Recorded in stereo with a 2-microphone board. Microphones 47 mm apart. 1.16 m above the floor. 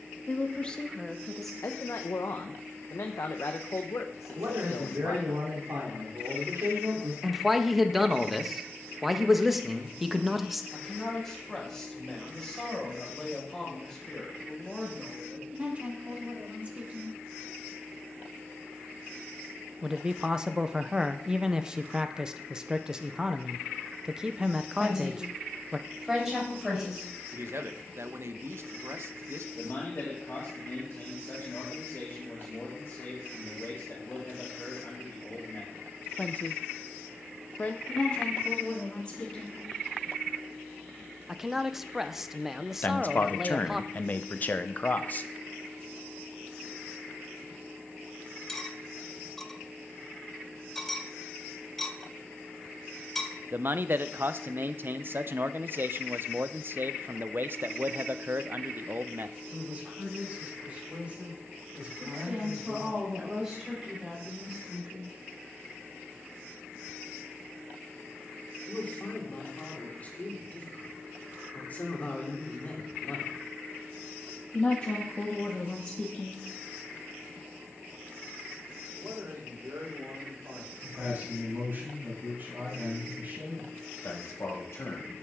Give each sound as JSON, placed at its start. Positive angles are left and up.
{"t": 0.3, "sound": "a woman speaking", "side_deg": 35, "distance_m": 1.0}
{"t": 1.6, "sound": "a man speaking", "side_deg": 75, "distance_m": 0.8}
{"t": 4.3, "sound": "a man speaking", "side_deg": -80, "distance_m": 3.0}
{"t": 7.2, "sound": "a man speaking", "side_deg": -5, "distance_m": 1.0}
{"t": 10.7, "sound": "a man speaking", "side_deg": 10, "distance_m": 5.0}
{"t": 15.5, "sound": "a woman speaking", "side_deg": -30, "distance_m": 1.9}
{"t": 19.8, "sound": "a man speaking", "side_deg": -15, "distance_m": 0.6}
{"t": 24.8, "sound": "a woman speaking", "side_deg": -10, "distance_m": 6.5}
{"t": 27.3, "sound": "a man speaking", "side_deg": -60, "distance_m": 0.9}
{"t": 29.6, "sound": "a man speaking", "side_deg": 45, "distance_m": 3.0}
{"t": 36.2, "sound": "a woman speaking", "side_deg": 35, "distance_m": 0.6}
{"t": 37.9, "sound": "a woman speaking", "side_deg": 25, "distance_m": 3.0}
{"t": 41.3, "sound": "a man speaking", "side_deg": -5, "distance_m": 0.5}
{"t": 42.8, "sound": "a man speaking", "side_deg": 40, "distance_m": 0.6}
{"t": 48.5, "sound": "cutlery clinking", "side_deg": 5, "distance_m": 0.8}
{"t": 53.5, "sound": "a man speaking", "side_deg": -45, "distance_m": 0.5}
{"t": 59.5, "sound": "a woman speaking", "side_deg": -30, "distance_m": 7.0}
{"t": 62.0, "sound": "a woman speaking", "side_deg": -15, "distance_m": 5.0}
{"t": 68.7, "sound": "a man speaking", "side_deg": 35, "distance_m": 3.0}
{"t": 74.5, "sound": "a woman speaking", "side_deg": 25, "distance_m": 1.6}
{"t": 79.0, "sound": "a man speaking", "side_deg": -65, "distance_m": 5.0}
{"t": 80.8, "sound": "a man speaking", "side_deg": -40, "distance_m": 6.0}
{"t": 84.0, "sound": "a man speaking", "side_deg": 75, "distance_m": 1.7}